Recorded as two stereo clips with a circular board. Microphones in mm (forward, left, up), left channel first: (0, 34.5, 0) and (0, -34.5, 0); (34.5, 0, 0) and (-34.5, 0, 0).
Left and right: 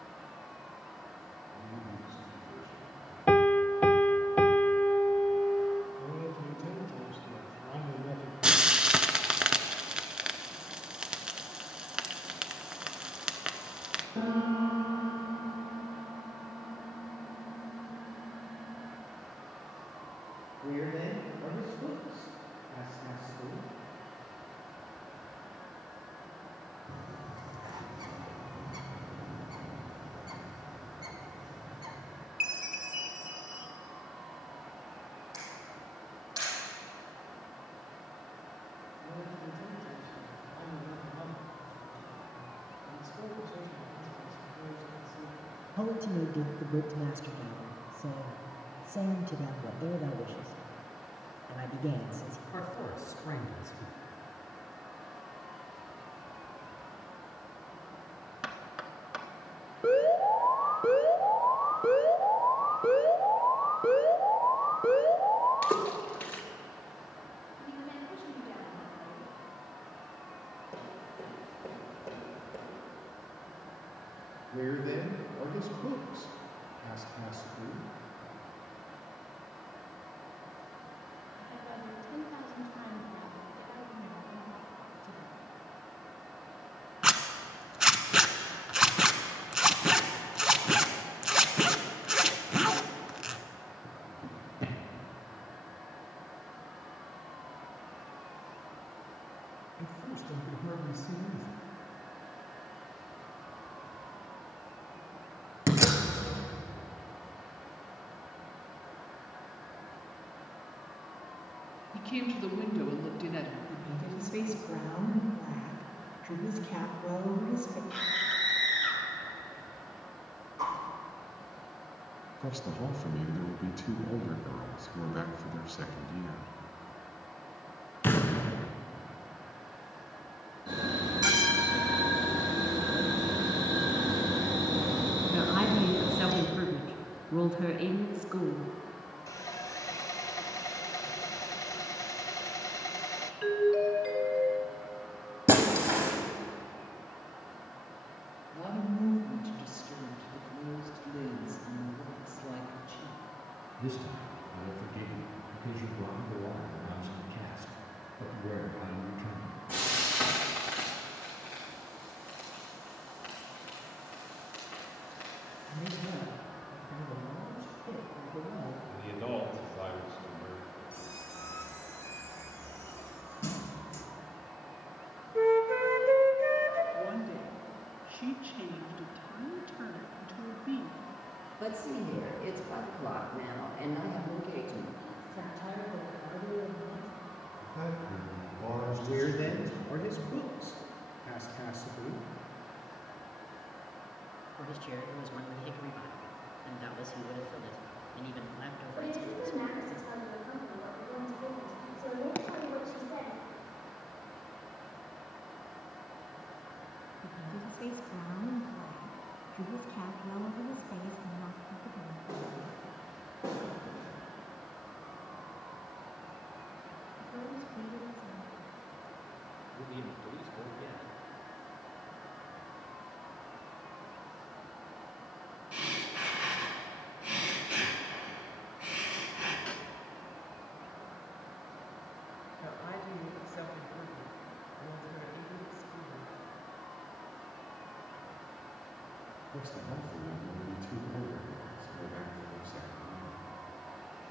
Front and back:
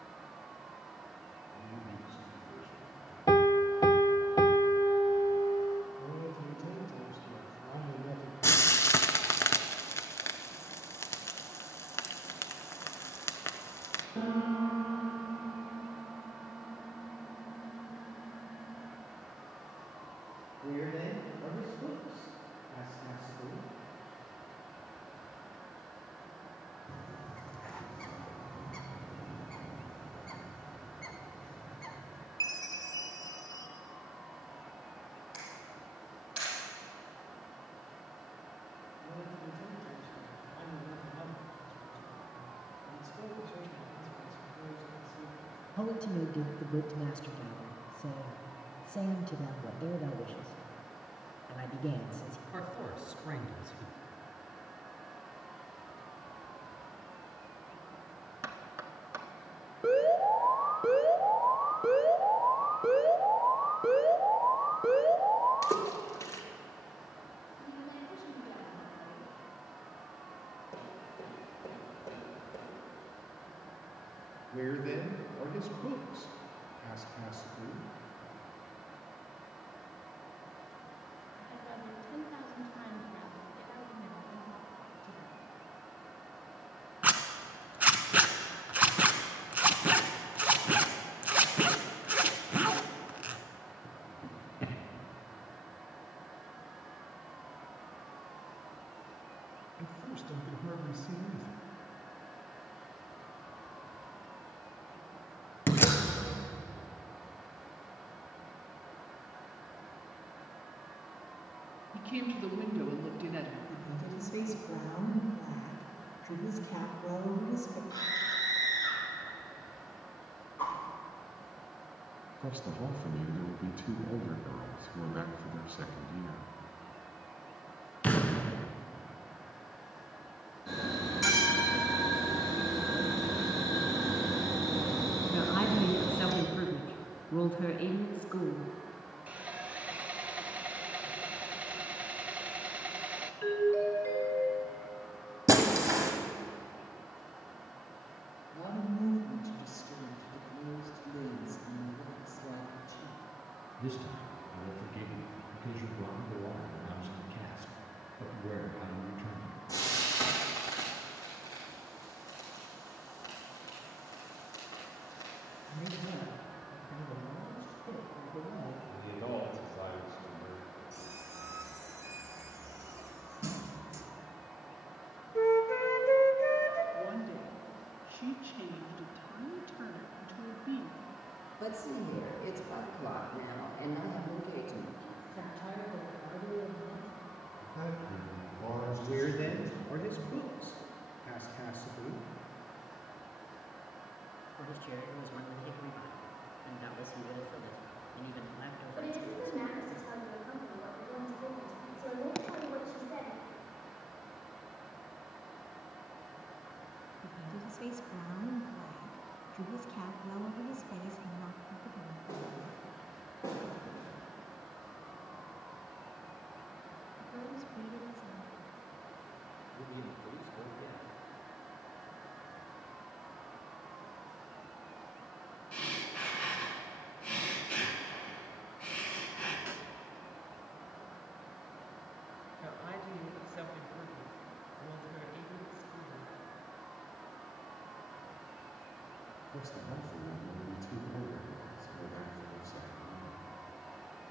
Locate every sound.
1.5 s a man speaking: 85° right, 3.5 m; by 3.2 s 110° right, 3.5 m
3.3 s a piano: 20° left, 0.6 m
6.0 s a man speaking: 10° right, 4 m
8.4 s frying: 20° right, 0.6 m
14.2 s a piano: 70° right, 3.5 m
20.6 s a man speaking: 95° right, 4.5 m
26.9 s a bird: 75° right, 1.2 m
32.4 s a chime: 15° right, 1.1 m
35.3 s a camera shutter: 105° right, 5.5 m
39.0 s a man speaking: 85° right, 4 m
45.8 s a man speaking: 65° right, 1.6 m
52.5 s a man speaking: 110° left, 1.7 m
58.4 s knocking: 165° right, 1.0 m
59.8 s an alarm: 115° left, 0.7 m
65.6 s a splash: 20° left, 1.3 m
67.6 s a woman speaking: 15° right, 3.5 m
70.7 s tapping: 45° right, 6.5 m
74.5 s a man speaking: 100° right, 3 m
81.3 s a woman speaking: 70° right, 2 m
87.0 s a zipper: 160° right, 0.7 m
93.8 s a drawer: 65° right, 2 m
99.8 s a man speaking: 110° left, 2 m
105.7 s a door slam: 50° right, 1.5 m
111.9 s a woman speaking: 155° left, 1.4 m
113.7 s a woman speaking: 20° right, 2.5 m
117.9 s a scream: 5° right, 4 m
120.6 s a whoosh: 65° right, 2.5 m
122.4 s a man speaking: 175° left, 1.1 m
128.0 s an explosion: 55° left, 0.7 m
130.7 s a bell: 90° right, 4 m
135.3 s a woman speaking: 30° right, 1.1 m
139.3 s sawing: 115° left, 0.6 m
143.4 s a doorbell: 10° right, 2 m
145.5 s breaking glass: 140° right, 1.9 m
148.5 s a woman speaking: 15° right, 2.5 m
153.8 s a man speaking: 125° right, 3 m
159.7 s frying: 30° right, 4.5 m
165.7 s a man speaking: 50° right, 2 m
168.9 s a man speaking: 5° right, 3.5 m
170.9 s a squeak: 135° left, 1.0 m
175.3 s a flute: 40° right, 0.9 m
176.9 s a woman speaking: 145° right, 1.4 m
181.6 s a woman speaking: 30° right, 3 m
185.0 s a woman speaking: 75° right, 4.5 m
187.6 s a man speaking: 45° right, 4.5 m
189.1 s a man speaking: 35° left, 1.7 m
194.6 s a man speaking: 25° left, 1.3 m
199.0 s a woman speaking: 105° right, 5.5 m
202.3 s a dropped coin: 70° left, 0.6 m
207.2 s a woman speaking: 65° left, 1.1 m
212.3 s a thud: 55° right, 6.5 m
217.2 s a woman speaking: 90° right, 1.1 m
219.7 s a man speaking: 20° right, 2 m
225.7 s breathing: 45° right, 1.7 m
229.7 s a snare drum: 150° left, 0.7 m
232.6 s a woman speaking: 115° left, 1.9 m
239.5 s a man speaking: 20° right, 3.5 m